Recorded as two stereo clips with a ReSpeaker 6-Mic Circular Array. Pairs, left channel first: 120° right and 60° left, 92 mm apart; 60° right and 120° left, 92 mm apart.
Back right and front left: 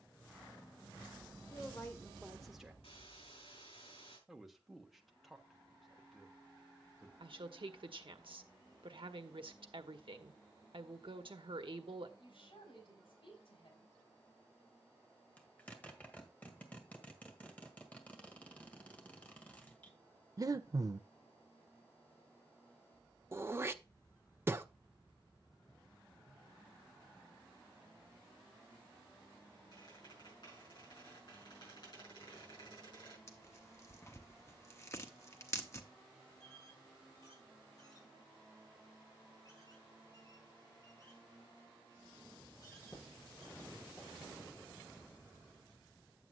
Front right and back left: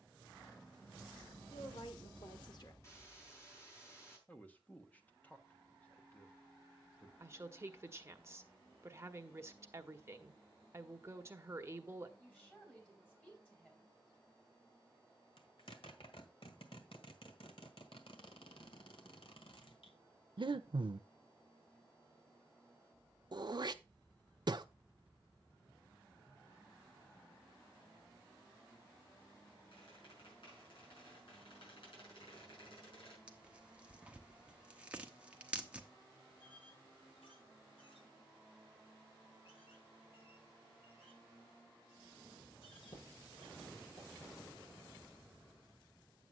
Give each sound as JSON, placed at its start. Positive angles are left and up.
{"t": 1.5, "sound": "a woman speaking", "azimuth_deg": -65, "distance_m": 2.0}
{"t": 2.8, "sound": "a hiss", "azimuth_deg": -120, "distance_m": 4.5}
{"t": 4.3, "sound": "a man speaking", "azimuth_deg": -30, "distance_m": 1.2}
{"t": 7.2, "sound": "a woman speaking", "azimuth_deg": 60, "distance_m": 1.1}
{"t": 12.2, "sound": "a woman speaking", "azimuth_deg": -130, "distance_m": 5.0}
{"t": 15.4, "sound": "a zipper", "azimuth_deg": -45, "distance_m": 1.8}
{"t": 20.4, "sound": "breathing", "azimuth_deg": 105, "distance_m": 0.5}
{"t": 23.3, "sound": "throat clearing", "azimuth_deg": 115, "distance_m": 0.6}
{"t": 29.7, "sound": "a squeak", "azimuth_deg": -85, "distance_m": 6.0}
{"t": 33.3, "sound": "tearing paper", "azimuth_deg": -165, "distance_m": 1.0}
{"t": 36.4, "sound": "a squeak", "azimuth_deg": -70, "distance_m": 3.0}
{"t": 42.9, "sound": "an explosion", "azimuth_deg": -70, "distance_m": 6.0}